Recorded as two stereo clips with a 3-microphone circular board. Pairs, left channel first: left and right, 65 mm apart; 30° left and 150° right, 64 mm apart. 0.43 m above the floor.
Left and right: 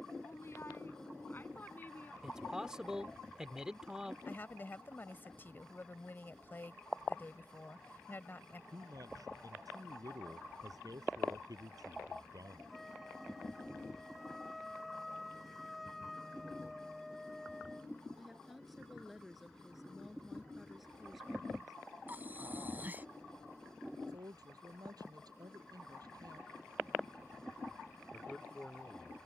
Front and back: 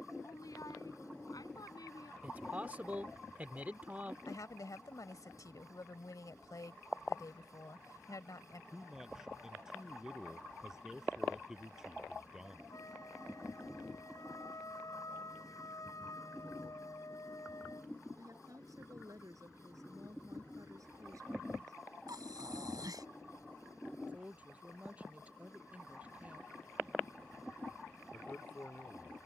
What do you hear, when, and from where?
0.2 s a woman speaking: 50° left; by 2.1 s 25° left
2.2 s a man speaking: 155° right
4.2 s a woman speaking: 35° left
8.7 s a man speaking: 70° right
12.7 s a flute: straight ahead
18.2 s a woman speaking: straight behind
22.1 s breathing: 150° right
24.1 s a woman speaking: 85° right
28.1 s a man speaking: 35° left